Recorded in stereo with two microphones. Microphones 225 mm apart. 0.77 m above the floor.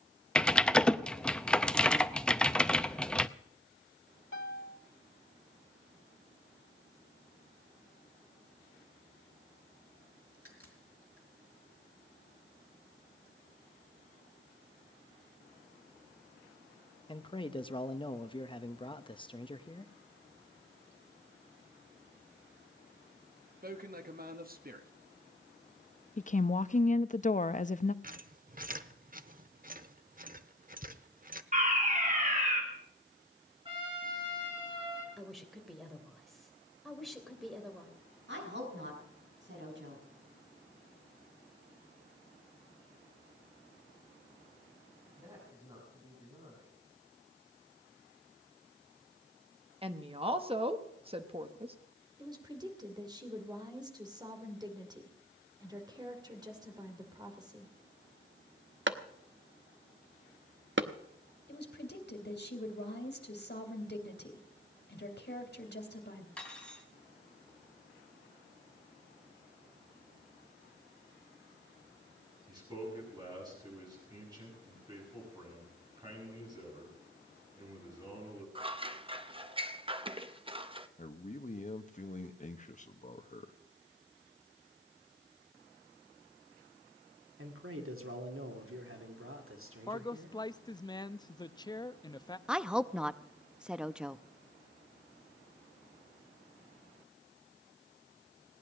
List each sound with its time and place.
0.3 s typing on a keyboard: 5° left (ahead or behind), 0.5 m
4.3 s a piano: 65° left (ahead or behind), 1.8 m
10.3 s a crack: 85° right, 3.5 m
17.1 s a man speaking: 20° left (ahead or behind), 0.7 m
23.6 s a man speaking: 40° right (ahead or behind), 1.4 m
26.2 s a woman speaking: 35° left (ahead or behind), 0.5 m
28.0 s a squeak: 40° right (ahead or behind), 0.8 m
31.5 s a fire alarm: 35° right (ahead or behind), 3 m
33.6 s a trumpet: 25° right (ahead or behind), 5 m
35.2 s a woman speaking: centre (ahead or behind), 3 m
38.3 s a woman speaking: 55° right (ahead or behind), 5.5 m
45.1 s a woman speaking: 25° right (ahead or behind), 6 m
49.8 s a woman speaking: 25° right (ahead or behind), 1.2 m
52.2 s a woman speaking: 20° right (ahead or behind), 3 m
58.9 s a clap: 60° right (ahead or behind), 0.9 m
61.5 s a woman speaking: 50° left (ahead or behind), 2.5 m
66.4 s cutlery clinking: 5° left (ahead or behind), 3.5 m
72.5 s a man speaking: 20° right (ahead or behind), 8.5 m
78.5 s scissors: 25° right (ahead or behind), 0.9 m
81.0 s a man speaking: 35° left (ahead or behind), 1.0 m
87.4 s a man speaking: 70° right (ahead or behind), 2 m
89.9 s a man speaking: 20° left (ahead or behind), 0.5 m
92.5 s a woman speaking: 5° right (ahead or behind), 0.5 m